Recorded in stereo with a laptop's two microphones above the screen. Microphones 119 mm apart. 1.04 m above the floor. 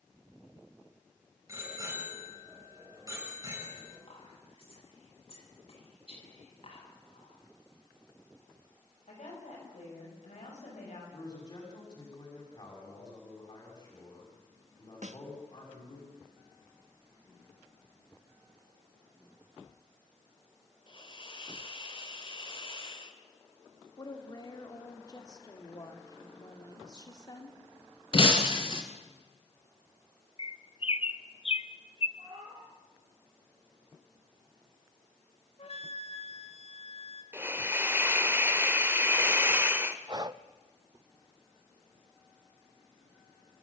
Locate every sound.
1.5 s a bicycle bell: 25° right (ahead or behind), 8 m
4.1 s whispering: 55° left (ahead or behind), 8 m
9.1 s a woman speaking: 70° left (ahead or behind), 7 m
11.1 s a man speaking: 40° left (ahead or behind), 6.5 m
15.0 s a snare drum: 75° right (ahead or behind), 0.8 m
20.9 s a hiss: 45° left (ahead or behind), 1.3 m
24.0 s a woman speaking: 35° left (ahead or behind), 3 m
28.1 s breaking glass: 45° left (ahead or behind), 1.8 m
30.4 s a bird: 55° left (ahead or behind), 0.7 m
32.2 s a cat meowing: 65° right (ahead or behind), 4.5 m
35.6 s a flute: 55° left (ahead or behind), 1.7 m
37.3 s a hiss: 20° right (ahead or behind), 1.2 m
40.1 s breathing: 35° right (ahead or behind), 0.6 m